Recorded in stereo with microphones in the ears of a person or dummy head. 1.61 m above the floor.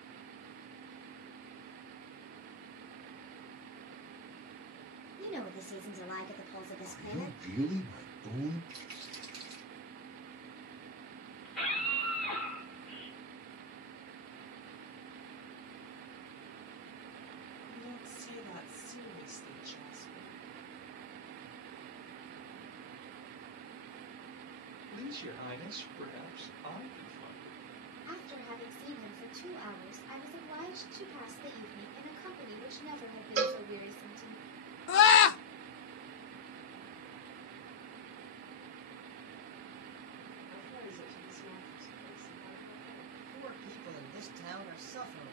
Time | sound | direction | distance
5.2 | a woman speaking | 10° right (ahead or behind) | 1.1 m
6.8 | a man speaking | 5° right (ahead or behind) | 1.9 m
8.7 | a rattle | 30° right (ahead or behind) | 2 m
11.4 | a scream | centre (ahead or behind) | 1.4 m
17.7 | a woman speaking | 5° left (ahead or behind) | 2.5 m
24.9 | a man speaking | 30° right (ahead or behind) | 1.2 m
28.1 | a woman speaking | 25° right (ahead or behind) | 1.9 m
33.4 | a cowbell | 45° right (ahead or behind) | 0.7 m
34.9 | a scream | 60° left (ahead or behind) | 0.6 m
40.5 | a woman speaking | 25° right (ahead or behind) | 1.5 m
43.2 | a man speaking | 50° right (ahead or behind) | 1.0 m